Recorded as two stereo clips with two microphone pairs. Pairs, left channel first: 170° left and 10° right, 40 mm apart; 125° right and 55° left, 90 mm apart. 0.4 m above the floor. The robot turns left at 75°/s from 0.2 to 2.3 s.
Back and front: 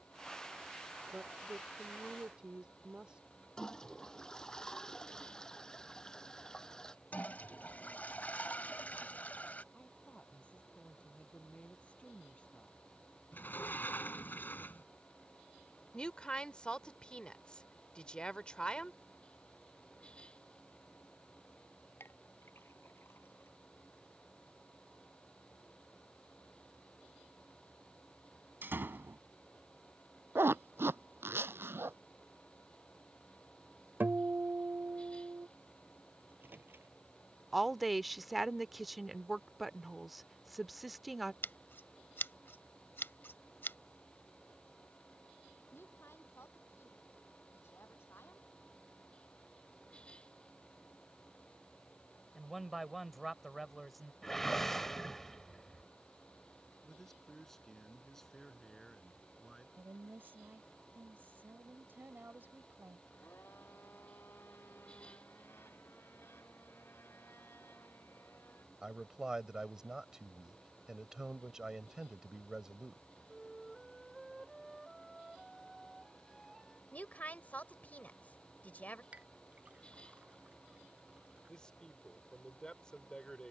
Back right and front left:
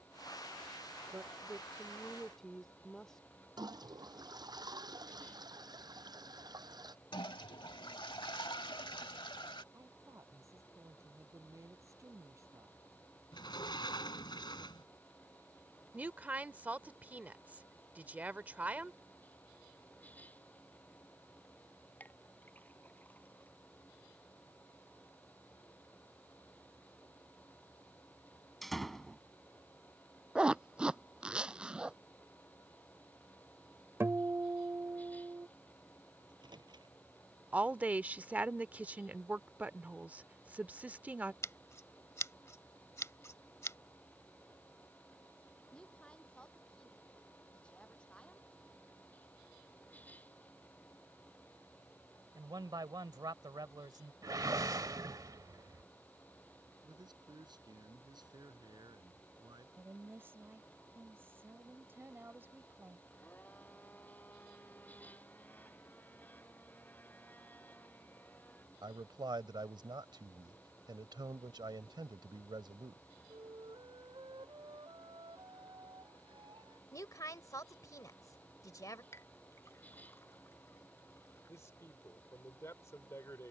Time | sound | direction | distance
1.1 | a woman speaking | 45° left | ?
3.6 | a toilet flushing | 95° left | ?
7.1 | a toilet flushing | 145° right | ?
9.7 | a woman speaking | 110° left | ?
13.3 | a sliding door | 155° right | ?
15.9 | a woman speaking | 120° left | ?
22.0 | a clink | 165° left | ?
28.6 | a door slam | 35° right | ?
30.4 | a zipper | 20° right | ?
34.0 | a guitar | 5° left | ?
36.2 | a microwave | 25° left | ?
37.5 | a woman speaking | 75° left | ?
41.4 | scissors | straight behind | ?
45.7 | a woman speaking | 160° left | ?
52.4 | a man speaking | 80° left | ?
54.2 | a whoosh | 90° left | ?
56.8 | a man speaking | 90° left | ?
59.8 | a woman speaking | straight ahead | ?
63.1 | a blender | 165° left | ?
68.8 | a man speaking | 65° left | ?
73.3 | a flute | 80° left | ?
76.9 | a woman speaking | 160° right | ?
79.1 | a clink | 65° right | ?
81.5 | a man speaking | 140° right | ?